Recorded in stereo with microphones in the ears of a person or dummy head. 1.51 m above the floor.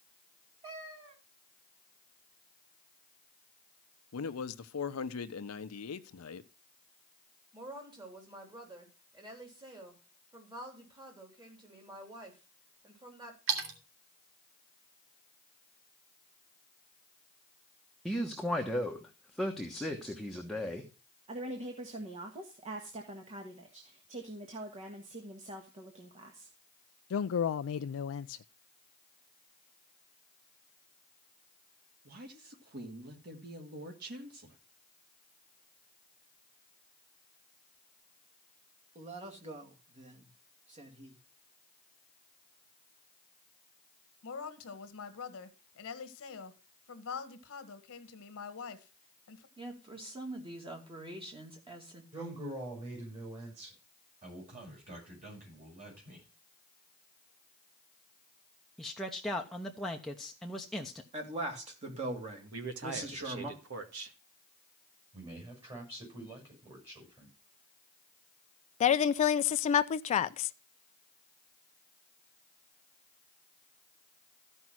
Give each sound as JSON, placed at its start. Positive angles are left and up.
{"t": 0.6, "sound": "a cat meowing", "side_deg": -30, "distance_m": 3.5}
{"t": 4.1, "sound": "a man speaking", "side_deg": 85, "distance_m": 0.9}
{"t": 7.5, "sound": "a woman speaking", "side_deg": -25, "distance_m": 3.5}
{"t": 13.5, "sound": "a splash", "side_deg": -75, "distance_m": 2.5}
{"t": 18.1, "sound": "a man speaking", "side_deg": 0, "distance_m": 1.2}
{"t": 21.3, "sound": "a woman speaking", "side_deg": -35, "distance_m": 1.5}
{"t": 27.1, "sound": "a man speaking", "side_deg": 70, "distance_m": 0.5}
{"t": 32.0, "sound": "a woman speaking", "side_deg": -60, "distance_m": 2.0}
{"t": 39.0, "sound": "a man speaking", "side_deg": -35, "distance_m": 2.5}
{"t": 44.2, "sound": "a woman speaking", "side_deg": 75, "distance_m": 1.6}
{"t": 49.6, "sound": "a woman speaking", "side_deg": -25, "distance_m": 2.5}
{"t": 52.1, "sound": "a man speaking", "side_deg": -35, "distance_m": 6.5}
{"t": 54.2, "sound": "a man speaking", "side_deg": -45, "distance_m": 6.5}
{"t": 58.8, "sound": "a man speaking", "side_deg": 5, "distance_m": 0.9}
{"t": 61.1, "sound": "a man speaking", "side_deg": -35, "distance_m": 3.0}
{"t": 62.5, "sound": "a man speaking", "side_deg": -75, "distance_m": 2.0}
{"t": 65.1, "sound": "a man speaking", "side_deg": -35, "distance_m": 7.0}
{"t": 68.8, "sound": "a woman speaking", "side_deg": 40, "distance_m": 0.6}